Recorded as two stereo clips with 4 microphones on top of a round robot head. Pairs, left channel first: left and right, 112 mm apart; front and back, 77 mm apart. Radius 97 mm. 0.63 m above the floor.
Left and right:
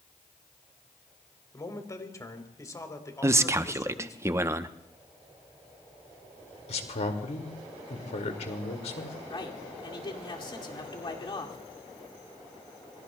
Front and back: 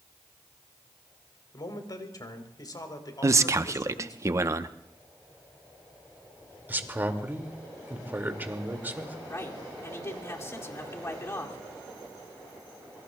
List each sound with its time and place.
1.5 s a man speaking: 30° left, 3 m
3.2 s a man speaking: 145° right, 0.8 m
6.7 s a man speaking: 120° left, 2 m
9.3 s a man speaking: 50° left, 2 m